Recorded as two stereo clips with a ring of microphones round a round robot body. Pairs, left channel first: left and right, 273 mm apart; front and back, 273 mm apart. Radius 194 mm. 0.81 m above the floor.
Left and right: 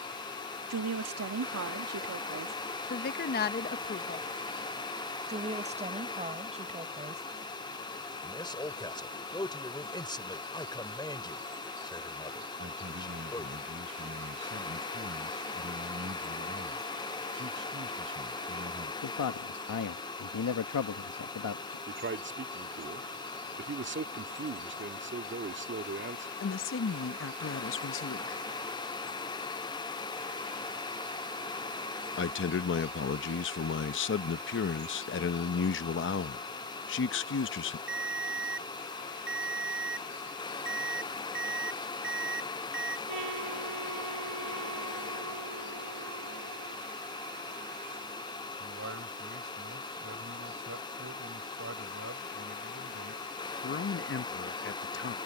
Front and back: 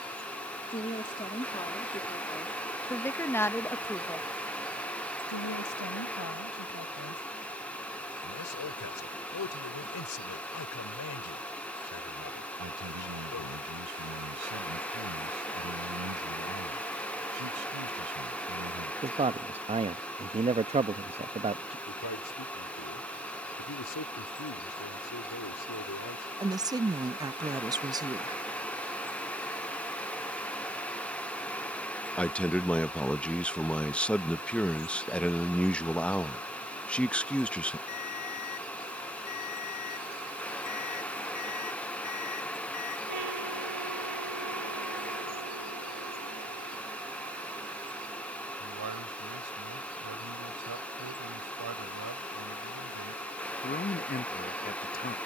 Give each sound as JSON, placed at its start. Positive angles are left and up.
{"t": 0.7, "sound": "a woman speaking", "azimuth_deg": -75}
{"t": 2.9, "sound": "a woman speaking", "azimuth_deg": 75}
{"t": 5.3, "sound": "a woman speaking", "azimuth_deg": -25}
{"t": 8.2, "sound": "a man speaking", "azimuth_deg": 15}
{"t": 12.6, "sound": "a man speaking", "azimuth_deg": -150}
{"t": 19.0, "sound": "a man speaking", "azimuth_deg": 110}
{"t": 21.9, "sound": "a man speaking", "azimuth_deg": -40}
{"t": 26.4, "sound": "a woman speaking", "azimuth_deg": 105}
{"t": 32.2, "sound": "a man speaking", "azimuth_deg": 85}
{"t": 37.9, "sound": "a ringtone", "azimuth_deg": -45}
{"t": 43.1, "sound": "a trumpet", "azimuth_deg": -135}
{"t": 48.6, "sound": "a man speaking", "azimuth_deg": -150}
{"t": 53.6, "sound": "a man speaking", "azimuth_deg": 55}